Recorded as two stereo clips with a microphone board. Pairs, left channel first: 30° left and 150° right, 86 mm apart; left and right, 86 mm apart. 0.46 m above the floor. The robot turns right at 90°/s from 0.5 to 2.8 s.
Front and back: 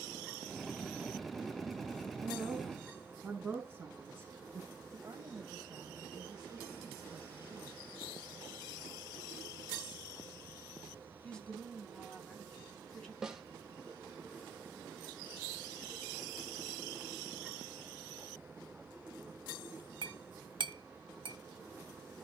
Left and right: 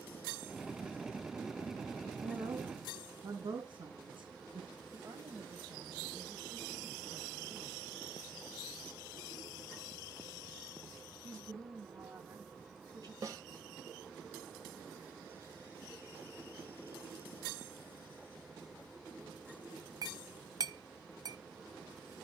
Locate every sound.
2.2 s a woman speaking: 130° right, 4.5 m; by 4.7 s 75° right, 4.5 m
4.9 s a woman speaking: 110° right, 2 m
11.2 s a woman speaking: 50° right, 3.5 m
13.2 s a snare drum: 70° right, 1.7 m
20.0 s a clink: 130° right, 1.4 m